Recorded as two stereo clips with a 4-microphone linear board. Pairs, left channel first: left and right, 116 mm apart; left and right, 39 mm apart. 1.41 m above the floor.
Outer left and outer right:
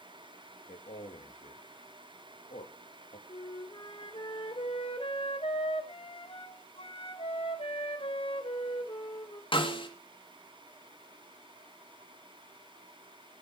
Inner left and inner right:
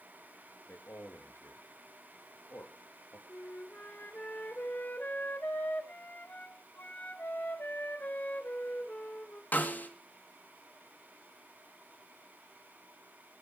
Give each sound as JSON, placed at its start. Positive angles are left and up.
{"t": 0.7, "sound": "a man speaking", "side_deg": 85, "distance_m": 2.5}
{"t": 3.3, "sound": "a flute", "side_deg": 50, "distance_m": 2.0}
{"t": 9.5, "sound": "a snare drum", "side_deg": 45, "distance_m": 2.5}